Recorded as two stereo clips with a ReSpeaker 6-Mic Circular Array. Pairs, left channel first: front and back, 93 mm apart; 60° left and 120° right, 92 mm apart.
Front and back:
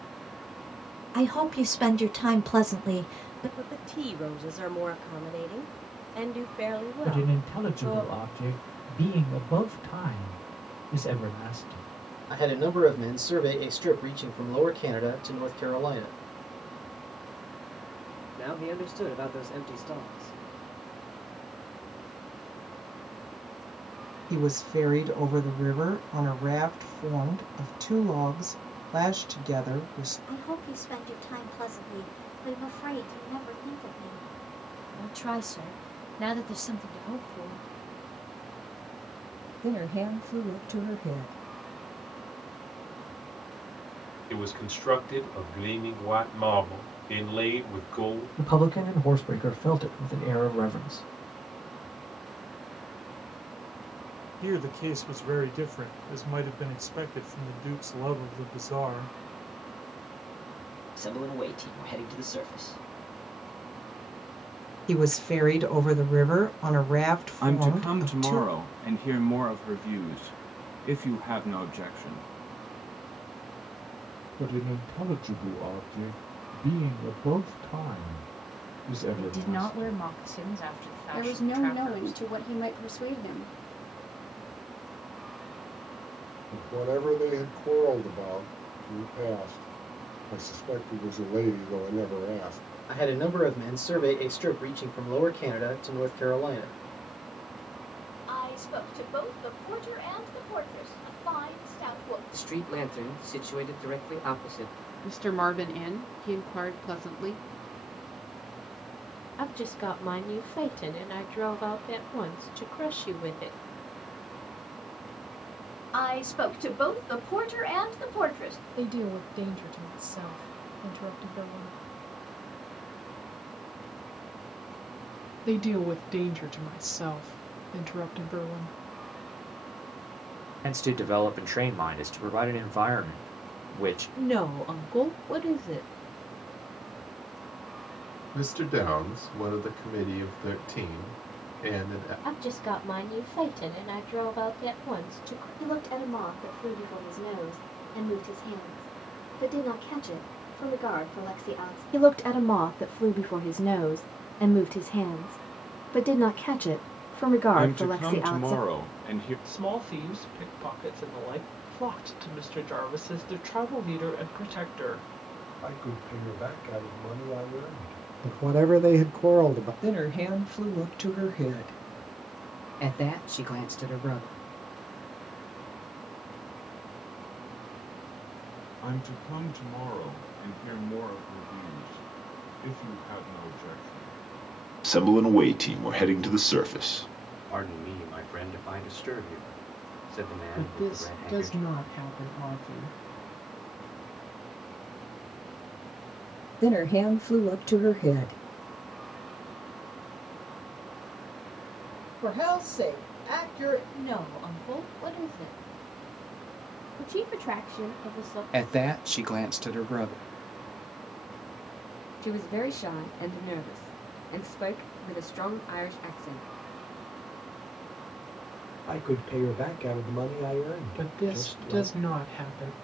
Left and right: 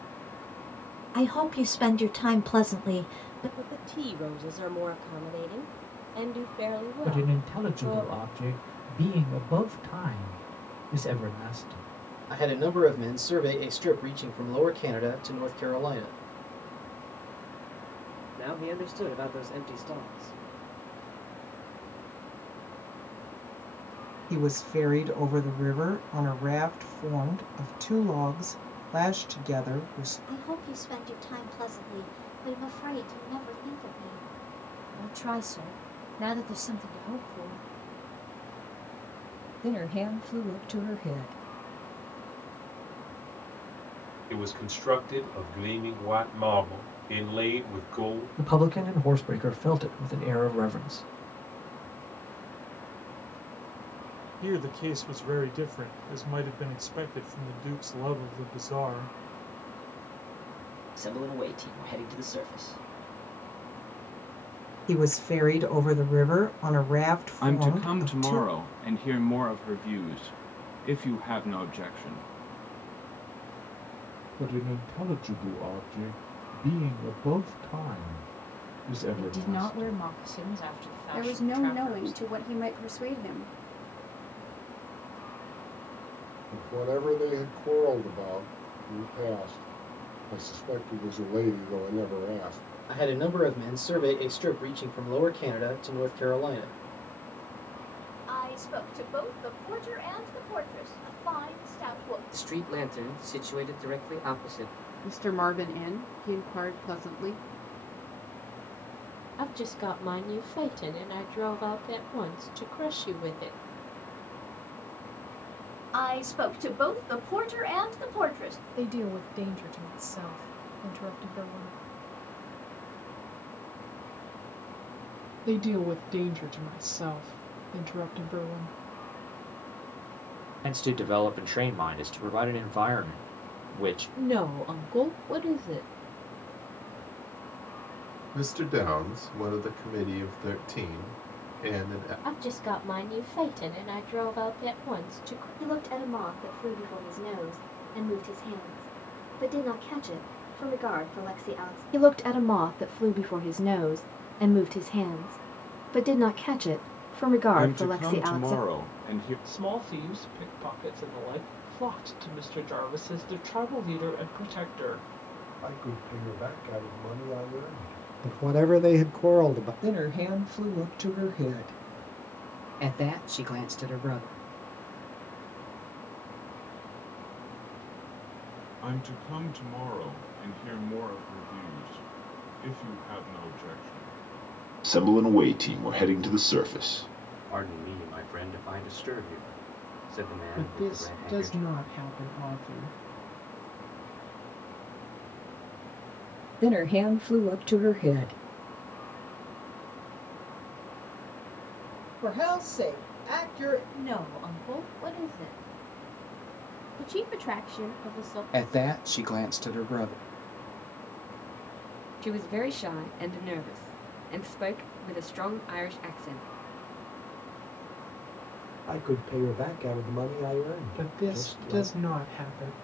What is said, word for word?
I hope you spend your time pleasantly, but But the tea roses are more accommodating and do fairly But an well. intelligible So, object, being above time, is everlasting. I had a number of men survey a strip reaching from Lower Canada to North Carolina. now he understood about those empty stalls. He was ferried over the river on a raft formed of two logs lashed together with I hope you spend your time pleasantly, but I'm afraid you never think of me. I'll try, sir, now that there's something to hope for. Then her hand flew up to her head. It was constructed of gleaming white marble, inlaid with gold. The publican and horsebreaker felt it with an air of reverence. Here the case was very different, as might have been expected from the Duke's love of the bizarre. Assemble an away team. We're heading to the surface. He was ferried over the river on a raft I'm formed to come of tomorrow two... and hear more of her views, if you have no objection. But an intelligible object, being above time, is everlasting. He did not wear moccasins after the fashion There was no trappers. knowing to what he might persuade him. But whatever they had quarreled about grew past. I suspect it was a lady, though I never asked. I had a number of men survey a strip reaching from Lower Canada to North Carolina. I spoke to both the porter and the portress, a fine, stout woman. The street lantern, situated directly opposite. Mister Marvin in? He inquired pleasantly. I've just got my new phaeton, and I drove out at once to crush you with it. I spoke to both the porter and the portress. They deal with Dangerton itself, interrupted Berwin. They deal with danger to myself, interrupted Berwin. Plans to develop and train mine is to provide an environment which... No, Uncle, what is it? Mister Downs, one of the committee of thirteen, and an... I've just got my new phaeton, and I drove out at once to... He looked at a moth that flew before his nose, and moved his hands, but did not catch it, from regard for Lexi Alex... He looked at a moth that flew before his nose, and moved his hands, but did not catch it, from regard I'm for Lexi Alex... tomorrow, and here... Small thieves, pickpockets, and the like flocked to Mister Jarvis as their tribal leader and protector. I could pay her back out of money I earned. But whatever they had quarreled about... Then her hand flew up to her head. At that, she glanced at her brother. I'm to come tomorrow and hear more of her views, if you have no objection. Assemble an away team. We're heading to the surface. Pardon me, my friend, if I disturb you, said the man but with the red handkerchief. This does not happen often. Then her hand flew up to her head. For hell's sake, accurate... No, Uncle, what is it? The chief attraction of the sub... At that, she glanced at her brother. She was very shy and nervous, and spoke with a strong Irish accent. I could pay her back out of the money I earned. But this does like... not happen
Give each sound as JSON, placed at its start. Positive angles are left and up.
{"t": 1.1, "sound": "a woman speaking", "azimuth_deg": 105, "distance_m": 0.8}
{"t": 3.6, "sound": "a woman speaking", "azimuth_deg": -100, "distance_m": 0.7}
{"t": 7.0, "sound": "a man speaking", "azimuth_deg": -60, "distance_m": 1.2}
{"t": 12.3, "sound": "a man speaking", "azimuth_deg": -150, "distance_m": 1.2}
{"t": 18.4, "sound": "a man speaking", "azimuth_deg": -80, "distance_m": 1.2}
{"t": 24.3, "sound": "a woman speaking", "azimuth_deg": -165, "distance_m": 0.9}
{"t": 30.3, "sound": "a woman speaking", "azimuth_deg": 55, "distance_m": 0.8}
{"t": 34.9, "sound": "a woman speaking", "azimuth_deg": -85, "distance_m": 0.8}
{"t": 39.6, "sound": "a woman speaking", "azimuth_deg": 140, "distance_m": 0.7}
{"t": 44.3, "sound": "a man speaking", "azimuth_deg": -70, "distance_m": 1.6}
{"t": 48.4, "sound": "a man speaking", "azimuth_deg": -30, "distance_m": 1.2}
{"t": 54.4, "sound": "a man speaking", "azimuth_deg": -135, "distance_m": 0.7}
{"t": 61.0, "sound": "a man speaking", "azimuth_deg": -80, "distance_m": 1.8}
{"t": 64.9, "sound": "a woman speaking", "azimuth_deg": 85, "distance_m": 0.7}
{"t": 67.4, "sound": "a man speaking", "azimuth_deg": 130, "distance_m": 0.7}
{"t": 74.4, "sound": "a man speaking", "azimuth_deg": -170, "distance_m": 0.9}
{"t": 79.2, "sound": "a woman speaking", "azimuth_deg": 60, "distance_m": 1.1}
{"t": 81.1, "sound": "a woman speaking", "azimuth_deg": 5, "distance_m": 1.1}
{"t": 86.5, "sound": "a man speaking", "azimuth_deg": -120, "distance_m": 1.1}
{"t": 92.9, "sound": "a man speaking", "azimuth_deg": 65, "distance_m": 1.0}
{"t": 98.3, "sound": "a woman speaking", "azimuth_deg": 0, "distance_m": 1.3}
{"t": 102.3, "sound": "a man speaking", "azimuth_deg": -75, "distance_m": 1.7}
{"t": 105.0, "sound": "a woman speaking", "azimuth_deg": 80, "distance_m": 0.5}
{"t": 109.4, "sound": "a woman speaking", "azimuth_deg": 70, "distance_m": 0.7}
{"t": 115.9, "sound": "a woman speaking", "azimuth_deg": -70, "distance_m": 1.3}
{"t": 118.8, "sound": "a woman speaking", "azimuth_deg": -175, "distance_m": 0.6}
{"t": 125.5, "sound": "a woman speaking", "azimuth_deg": -95, "distance_m": 0.9}
{"t": 130.6, "sound": "a man speaking", "azimuth_deg": -125, "distance_m": 0.7}
{"t": 134.2, "sound": "a woman speaking", "azimuth_deg": -85, "distance_m": 0.9}
{"t": 138.3, "sound": "a man speaking", "azimuth_deg": -60, "distance_m": 1.3}
{"t": 142.2, "sound": "a woman speaking", "azimuth_deg": 5, "distance_m": 1.3}
{"t": 145.6, "sound": "a woman speaking", "azimuth_deg": -5, "distance_m": 1.3}
{"t": 151.9, "sound": "a woman speaking", "azimuth_deg": 20, "distance_m": 0.6}
{"t": 157.6, "sound": "a man speaking", "azimuth_deg": 75, "distance_m": 0.6}
{"t": 159.4, "sound": "a woman speaking", "azimuth_deg": -100, "distance_m": 1.2}
{"t": 165.6, "sound": "a man speaking", "azimuth_deg": -85, "distance_m": 1.6}
{"t": 168.2, "sound": "a man speaking", "azimuth_deg": 165, "distance_m": 0.5}
{"t": 169.8, "sound": "a woman speaking", "azimuth_deg": -95, "distance_m": 0.9}
{"t": 172.8, "sound": "a man speaking", "azimuth_deg": -65, "distance_m": 1.0}
{"t": 178.8, "sound": "a man speaking", "azimuth_deg": -40, "distance_m": 1.1}
{"t": 184.8, "sound": "a man speaking", "azimuth_deg": -95, "distance_m": 0.8}
{"t": 187.5, "sound": "a man speaking", "azimuth_deg": -85, "distance_m": 1.4}
{"t": 190.6, "sound": "a woman speaking", "azimuth_deg": 40, "distance_m": 0.7}
{"t": 196.6, "sound": "a woman speaking", "azimuth_deg": -45, "distance_m": 0.9}
{"t": 202.2, "sound": "a woman speaking", "azimuth_deg": -155, "distance_m": 1.2}
{"t": 203.9, "sound": "a woman speaking", "azimuth_deg": 5, "distance_m": 1.4}
{"t": 207.0, "sound": "a woman speaking", "azimuth_deg": 155, "distance_m": 1.0}
{"t": 208.5, "sound": "a man speaking", "azimuth_deg": 100, "distance_m": 0.7}
{"t": 212.2, "sound": "a woman speaking", "azimuth_deg": -25, "distance_m": 1.0}
{"t": 218.9, "sound": "a man speaking", "azimuth_deg": -75, "distance_m": 1.7}
{"t": 221.0, "sound": "a woman speaking", "azimuth_deg": -70, "distance_m": 1.5}